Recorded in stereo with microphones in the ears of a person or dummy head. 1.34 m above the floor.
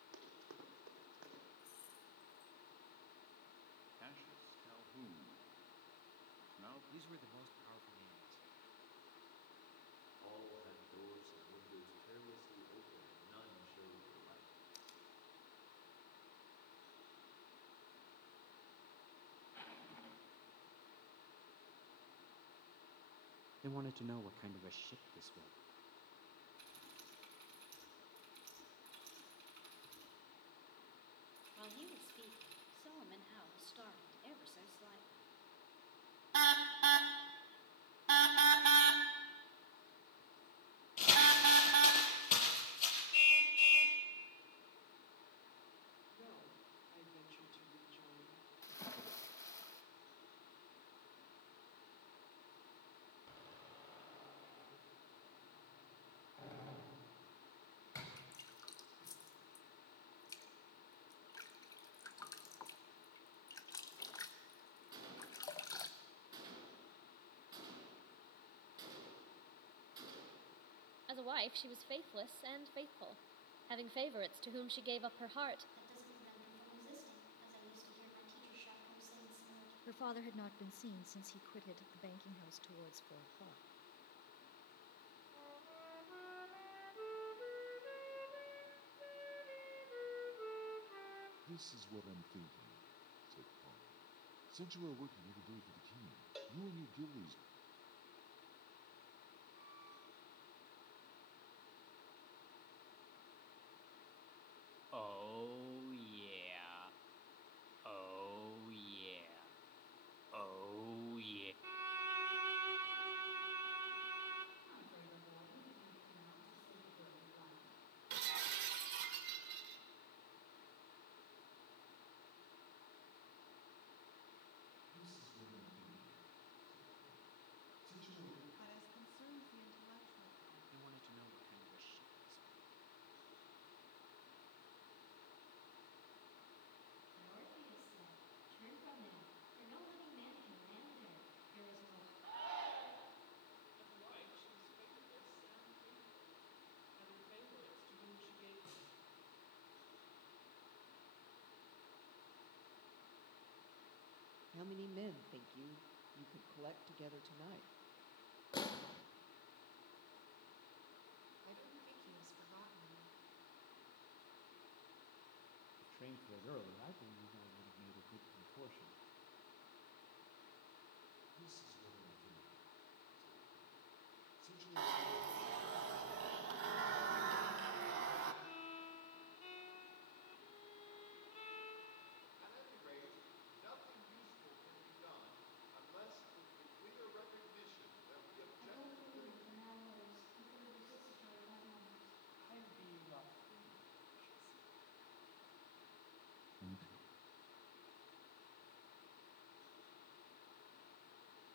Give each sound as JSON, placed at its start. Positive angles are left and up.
{"t": 0.1, "sound": "running footsteps", "side_deg": -75, "distance_m": 5.0}
{"t": 1.6, "sound": "keys jangling", "side_deg": 80, "distance_m": 4.0}
{"t": 4.0, "sound": "a man speaking", "side_deg": -10, "distance_m": 1.7}
{"t": 6.9, "sound": "a man speaking", "side_deg": -60, "distance_m": 0.8}
{"t": 10.2, "sound": "a man speaking", "side_deg": 80, "distance_m": 4.5}
{"t": 14.7, "sound": "a finger snap", "side_deg": 55, "distance_m": 2.0}
{"t": 19.5, "sound": "a zipper", "side_deg": 15, "distance_m": 1.9}
{"t": 23.6, "sound": "a man speaking", "side_deg": -15, "distance_m": 0.5}
{"t": 26.6, "sound": "typing on a keyboard", "side_deg": -55, "distance_m": 8.5}
{"t": 31.6, "sound": "a woman speaking", "side_deg": 5, "distance_m": 3.0}
{"t": 36.3, "sound": "a car horn", "side_deg": -70, "distance_m": 2.0}
{"t": 41.0, "sound": "crumpling", "side_deg": 45, "distance_m": 7.5}
{"t": 43.1, "sound": "a car horn", "side_deg": 65, "distance_m": 2.0}
{"t": 46.1, "sound": "a woman speaking", "side_deg": 45, "distance_m": 3.5}
{"t": 48.6, "sound": "a splash", "side_deg": 20, "distance_m": 1.8}
{"t": 53.3, "sound": "a door slam", "side_deg": 20, "distance_m": 6.5}
{"t": 58.2, "sound": "dripping", "side_deg": 20, "distance_m": 0.6}
{"t": 64.9, "sound": "a gunshot", "side_deg": -20, "distance_m": 5.0}
{"t": 71.1, "sound": "a woman speaking", "side_deg": -20, "distance_m": 0.7}
{"t": 75.8, "sound": "a woman speaking", "side_deg": -55, "distance_m": 9.5}
{"t": 79.9, "sound": "a woman speaking", "side_deg": 55, "distance_m": 0.7}
{"t": 85.3, "sound": "a flute", "side_deg": 0, "distance_m": 1.5}
{"t": 91.5, "sound": "a man speaking", "side_deg": -20, "distance_m": 0.5}
{"t": 96.3, "sound": "a cowbell", "side_deg": 0, "distance_m": 1.1}
{"t": 99.5, "sound": "a squeak", "side_deg": 35, "distance_m": 8.0}
{"t": 104.9, "sound": "a man speaking", "side_deg": 0, "distance_m": 0.5}
{"t": 111.6, "sound": "a violin", "side_deg": -15, "distance_m": 1.4}
{"t": 114.5, "sound": "a woman speaking", "side_deg": 75, "distance_m": 8.5}
{"t": 118.1, "sound": "breaking glass", "side_deg": -50, "distance_m": 1.5}
{"t": 124.9, "sound": "a man speaking", "side_deg": 5, "distance_m": 8.5}
{"t": 128.6, "sound": "a woman speaking", "side_deg": 70, "distance_m": 2.0}
{"t": 130.7, "sound": "a man speaking", "side_deg": -70, "distance_m": 1.4}
{"t": 137.2, "sound": "a woman speaking", "side_deg": 55, "distance_m": 10.0}
{"t": 142.2, "sound": "a shout", "side_deg": -55, "distance_m": 7.0}
{"t": 143.8, "sound": "a woman speaking", "side_deg": 45, "distance_m": 7.0}
{"t": 148.7, "sound": "a snare drum", "side_deg": 75, "distance_m": 5.0}
{"t": 154.5, "sound": "a woman speaking", "side_deg": -30, "distance_m": 0.9}
{"t": 158.5, "sound": "an explosion", "side_deg": 25, "distance_m": 1.0}
{"t": 161.4, "sound": "a woman speaking", "side_deg": -80, "distance_m": 4.5}
{"t": 165.8, "sound": "a man speaking", "side_deg": 45, "distance_m": 1.0}
{"t": 171.3, "sound": "a man speaking", "side_deg": 70, "distance_m": 5.0}
{"t": 174.8, "sound": "a zipper", "side_deg": -65, "distance_m": 2.5}
{"t": 178.4, "sound": "a violin", "side_deg": 35, "distance_m": 0.9}
{"t": 182.4, "sound": "a man speaking", "side_deg": 65, "distance_m": 6.5}
{"t": 188.6, "sound": "a woman speaking", "side_deg": -5, "distance_m": 8.0}
{"t": 192.4, "sound": "a man speaking", "side_deg": 45, "distance_m": 3.5}
{"t": 196.6, "sound": "breathing", "side_deg": 5, "distance_m": 0.9}